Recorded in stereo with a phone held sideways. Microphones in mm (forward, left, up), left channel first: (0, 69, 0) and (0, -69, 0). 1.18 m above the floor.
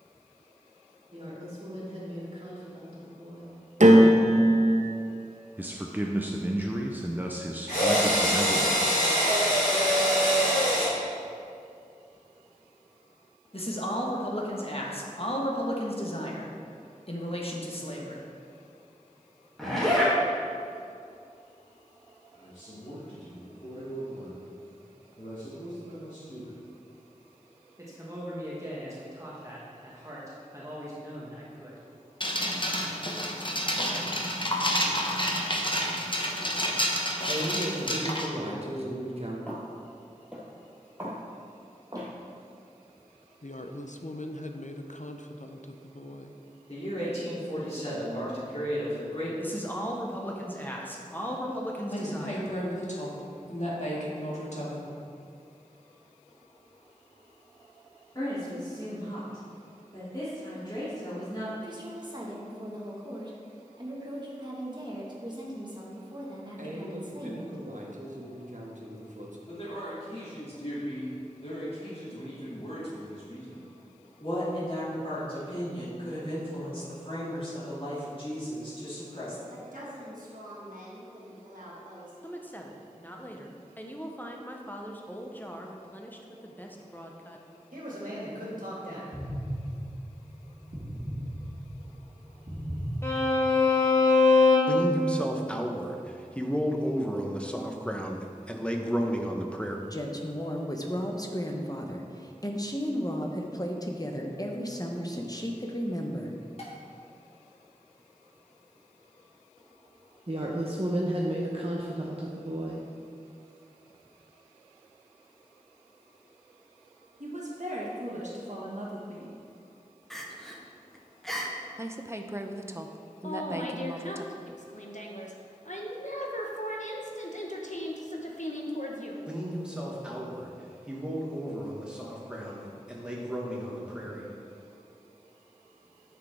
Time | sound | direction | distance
1.1 | a woman speaking | 50° right (ahead or behind) | 2.5 m
3.8 | a piano | 60° right (ahead or behind) | 0.7 m
5.6 | a man speaking | 15° right (ahead or behind) | 0.5 m
7.7 | a drill | 80° left | 3 m
13.5 | a man speaking | 45° left (ahead or behind) | 1.2 m
19.6 | a zipper | 5° left (ahead or behind) | 2 m
22.3 | a man speaking | 60° left (ahead or behind) | 2.5 m
27.8 | a man speaking | 25° right (ahead or behind) | 1.1 m
32.2 | dripping | 35° left (ahead or behind) | 0.8 m
37.3 | a man speaking | 50° right (ahead or behind) | 1.3 m
39.5 | footsteps | 10° left (ahead or behind) | 1.2 m
43.4 | a woman speaking | 60° left (ahead or behind) | 0.6 m
46.7 | a man speaking | 50° left (ahead or behind) | 2.5 m
49.4 | a man speaking | 15° left (ahead or behind) | 0.9 m
51.9 | a woman speaking | 55° left (ahead or behind) | 1.9 m
58.1 | a woman speaking | 30° left (ahead or behind) | 2.5 m
61.6 | a woman speaking | 35° right (ahead or behind) | 1.4 m
66.6 | a man speaking | 65° right (ahead or behind) | 1.2 m
69.5 | a man speaking | 45° left (ahead or behind) | 2.5 m
74.2 | a woman speaking | 40° left (ahead or behind) | 3 m
79.5 | a woman speaking | 75° right (ahead or behind) | 1.7 m
82.2 | a woman speaking | 15° left (ahead or behind) | 0.8 m
87.7 | a man speaking | 80° right | 2.0 m
89.1 | an explosion | 75° right (ahead or behind) | 1.6 m
93.0 | a violin | 20° left (ahead or behind) | 1.0 m
94.7 | a man speaking | 5° left (ahead or behind) | 0.7 m
99.9 | a woman speaking | 25° left (ahead or behind) | 0.8 m
106.6 | dishes clattering | 50° left (ahead or behind) | 1.1 m
110.3 | a woman speaking | 45° right (ahead or behind) | 0.6 m
117.2 | a woman speaking | 60° right (ahead or behind) | 1.4 m
120.1 | crying | centre (ahead or behind) | 0.8 m
121.8 | a woman speaking | 20° right (ahead or behind) | 0.5 m
123.2 | a woman speaking | 60° left (ahead or behind) | 1.0 m
129.3 | a man speaking | 5° right (ahead or behind) | 1.5 m